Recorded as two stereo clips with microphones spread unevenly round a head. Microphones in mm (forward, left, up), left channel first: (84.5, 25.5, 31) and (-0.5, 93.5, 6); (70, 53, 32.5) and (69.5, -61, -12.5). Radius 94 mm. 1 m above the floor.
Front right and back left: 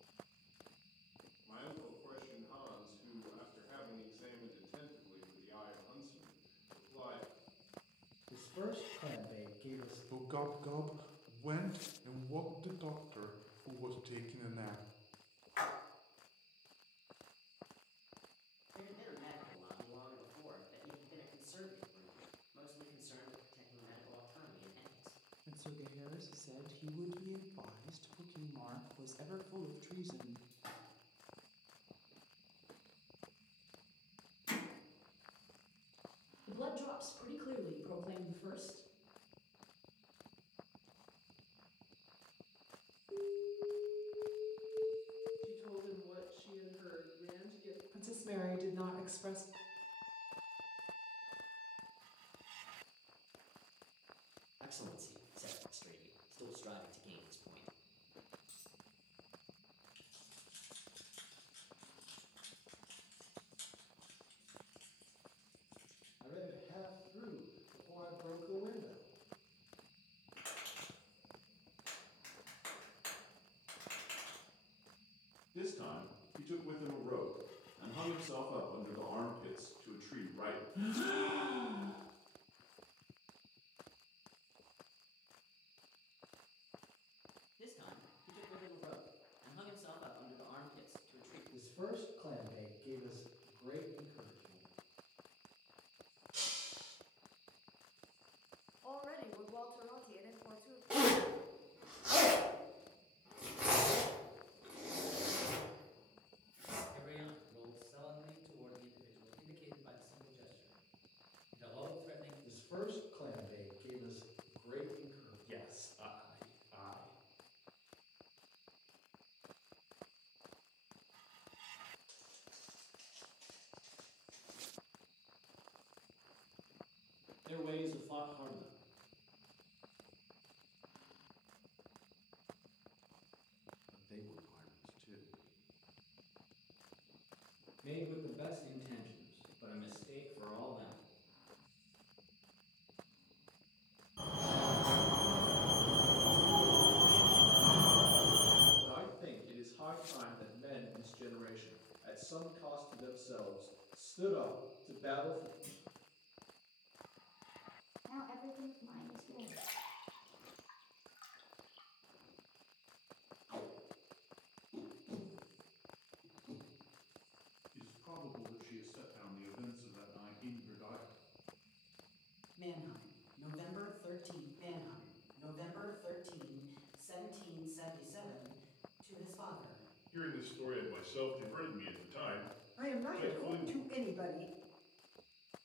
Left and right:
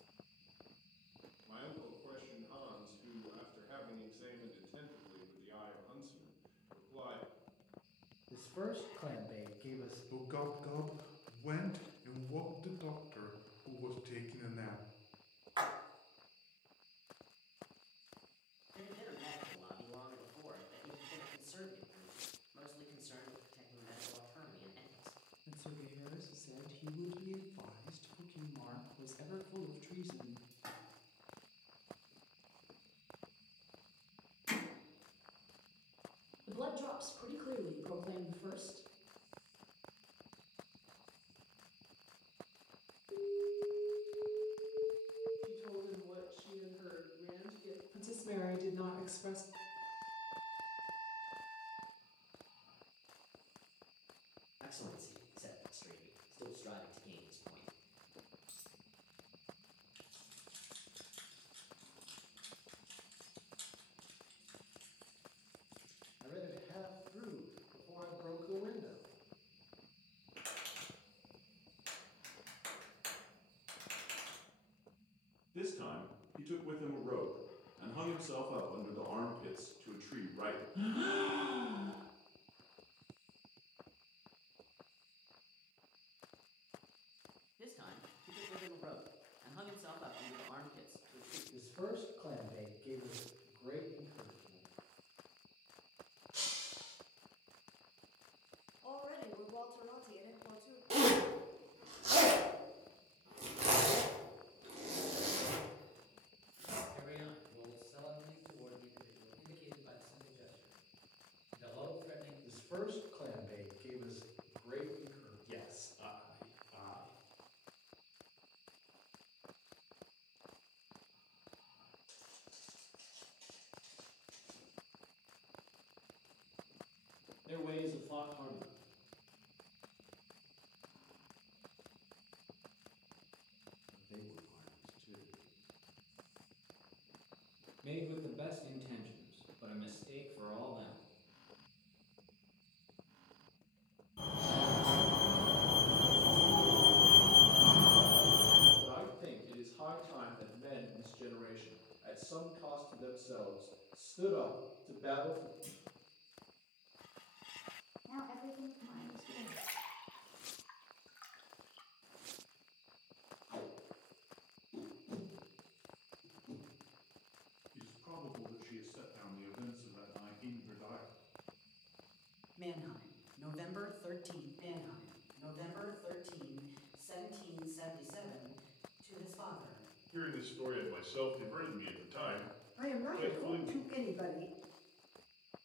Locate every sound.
1.4 s a man speaking: 110° right, 0.8 m
8.3 s a man speaking: 10° left, 0.6 m
10.1 s a man speaking: 110° left, 0.5 m
15.6 s a splash: 50° right, 0.6 m
18.8 s a man speaking: 90° right, 0.8 m
25.5 s a woman speaking: 95° left, 0.6 m
30.5 s a splash: 45° right, 1.2 m
34.5 s hammering: 5° left, 1.0 m
36.5 s a woman speaking: 45° right, 1.1 m
43.1 s an alarm: 145° right, 0.5 m
45.4 s a woman speaking: 135° right, 1.4 m
47.9 s a woman speaking: 70° left, 1.2 m
49.5 s a trumpet: 125° left, 1.0 m
54.6 s a man speaking: 145° left, 0.6 m
58.5 s a dropped coin: 85° right, 0.8 m
60.0 s keys jangling: 50° right, 1.0 m
66.2 s a man speaking: 5° right, 0.9 m
70.4 s tapping: 105° right, 1.3 m
75.5 s a man speaking: 105° right, 1.4 m
80.7 s a gasp: 120° right, 1.4 m
87.6 s a man speaking: 40° right, 0.6 m
91.5 s a man speaking: 160° right, 1.0 m
96.3 s breaking glass: 175° right, 0.9 m
98.8 s a woman speaking: 45° left, 0.7 m
100.9 s a zipper: 120° right, 0.6 m
106.9 s a man speaking: 75° left, 1.5 m
112.4 s a man speaking: straight ahead, 1.5 m
115.4 s a man speaking: 65° left, 1.4 m
122.1 s footsteps: 55° left, 1.6 m; by 124.7 s 110° right, 2.5 m
127.5 s a man speaking: 145° left, 0.7 m
133.9 s a man speaking: 65° left, 0.6 m
137.8 s a man speaking: 85° right, 0.5 m
144.2 s a fire alarm: 130° left, 1.3 m
148.8 s a man speaking: 165° right, 1.0 m
155.6 s a clunk: 105° right, 1.9 m
158.1 s a woman speaking: 30° left, 0.9 m
159.4 s a splash: 10° left, 0.5 m
163.5 s tape being pulled: 70° left, 1.7 m
167.7 s a man speaking: 130° right, 1.2 m
172.6 s a man speaking: 20° right, 0.7 m
174.6 s a man speaking: 150° right, 1.5 m
180.1 s a man speaking: 50° right, 1.3 m
182.8 s a man speaking: 65° left, 1.0 m